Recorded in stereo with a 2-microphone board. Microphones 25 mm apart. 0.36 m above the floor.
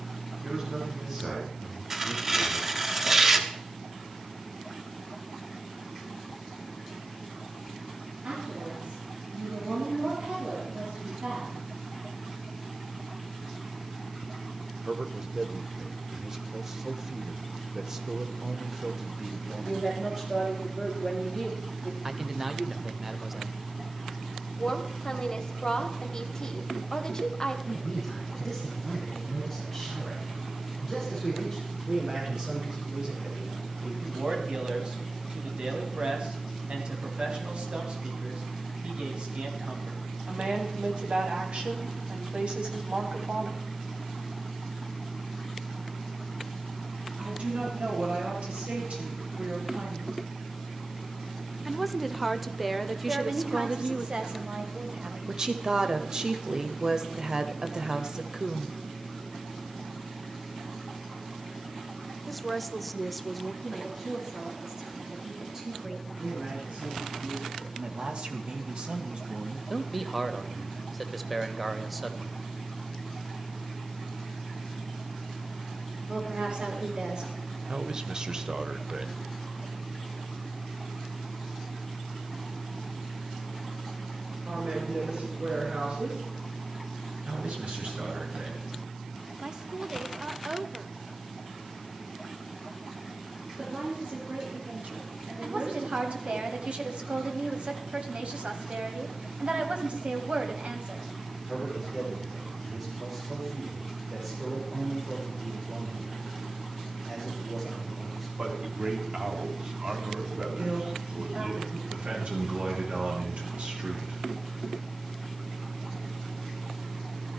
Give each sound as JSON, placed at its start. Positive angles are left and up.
{"t": 0.4, "sound": "a man speaking", "side_deg": -30, "distance_m": 3.5}
{"t": 1.9, "sound": "tearing paper", "side_deg": -15, "distance_m": 1.4}
{"t": 8.2, "sound": "a woman speaking", "side_deg": -65, "distance_m": 8.0}
{"t": 14.8, "sound": "a man speaking", "side_deg": -25, "distance_m": 1.0}
{"t": 19.5, "sound": "a woman speaking", "side_deg": -20, "distance_m": 8.5}
{"t": 22.0, "sound": "a man speaking", "side_deg": -15, "distance_m": 1.1}
{"t": 24.6, "sound": "a woman speaking", "side_deg": 25, "distance_m": 1.8}
{"t": 27.6, "sound": "a man speaking", "side_deg": -15, "distance_m": 5.5}
{"t": 31.8, "sound": "a man speaking", "side_deg": -40, "distance_m": 7.0}
{"t": 34.0, "sound": "a man speaking", "side_deg": -50, "distance_m": 3.0}
{"t": 40.3, "sound": "a woman speaking", "side_deg": -55, "distance_m": 2.5}
{"t": 47.2, "sound": "a woman speaking", "side_deg": -80, "distance_m": 6.0}
{"t": 51.6, "sound": "a woman speaking", "side_deg": -5, "distance_m": 0.9}
{"t": 53.1, "sound": "a woman speaking", "side_deg": -50, "distance_m": 1.8}
{"t": 55.3, "sound": "a woman speaking", "side_deg": -35, "distance_m": 1.2}
{"t": 62.3, "sound": "a woman speaking", "side_deg": 0, "distance_m": 0.9}
{"t": 63.6, "sound": "a woman speaking", "side_deg": -25, "distance_m": 4.0}
{"t": 66.1, "sound": "a man speaking", "side_deg": -80, "distance_m": 8.0}
{"t": 67.8, "sound": "a man speaking", "side_deg": -50, "distance_m": 2.5}
{"t": 69.7, "sound": "a man speaking", "side_deg": 0, "distance_m": 1.2}
{"t": 76.1, "sound": "a woman speaking", "side_deg": -50, "distance_m": 5.0}
{"t": 77.7, "sound": "a man speaking", "side_deg": -30, "distance_m": 1.1}
{"t": 84.5, "sound": "a woman speaking", "side_deg": -65, "distance_m": 6.5}
{"t": 87.2, "sound": "a man speaking", "side_deg": -70, "distance_m": 5.5}
{"t": 89.4, "sound": "a woman speaking", "side_deg": -30, "distance_m": 1.0}
{"t": 93.6, "sound": "a woman speaking", "side_deg": -75, "distance_m": 6.5}
{"t": 95.4, "sound": "a woman speaking", "side_deg": -60, "distance_m": 2.0}
{"t": 101.5, "sound": "a man speaking", "side_deg": -15, "distance_m": 8.5}
{"t": 108.4, "sound": "a man speaking", "side_deg": -40, "distance_m": 3.0}
{"t": 110.6, "sound": "a man speaking", "side_deg": -55, "distance_m": 7.5}
{"t": 111.9, "sound": "a man speaking", "side_deg": -75, "distance_m": 6.0}